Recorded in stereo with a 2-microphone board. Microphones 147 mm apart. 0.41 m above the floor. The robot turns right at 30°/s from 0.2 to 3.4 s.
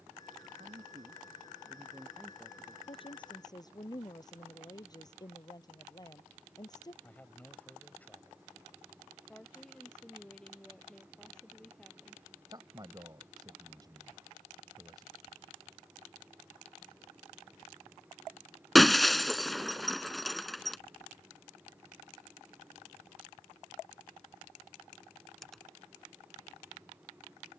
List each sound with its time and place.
0.6 s a man speaking: 60° right; by 2.8 s 5° left
2.9 s a woman speaking: 45° left (ahead or behind); by 6.9 s 30° left (ahead or behind)
7.0 s a man speaking: 10° left (ahead or behind)
9.3 s a woman speaking: 5° left (ahead or behind)
12.5 s a man speaking: 30° right (ahead or behind)
18.8 s breaking glass: centre (ahead or behind)
25.4 s a finger snap: centre (ahead or behind)